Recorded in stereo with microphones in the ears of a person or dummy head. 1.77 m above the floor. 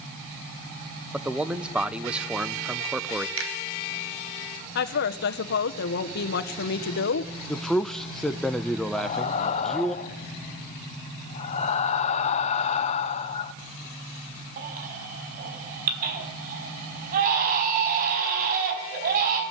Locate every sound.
1.1 s a man speaking: centre (ahead or behind), 1.1 m
3.4 s a finger snap: 75° right (ahead or behind), 4 m
4.8 s a woman speaking: 65° left (ahead or behind), 1.7 m
7.5 s a man speaking: centre (ahead or behind), 1.0 m
8.9 s breathing: 35° left (ahead or behind), 1.2 m
14.6 s a baby crying: 55° right (ahead or behind), 5 m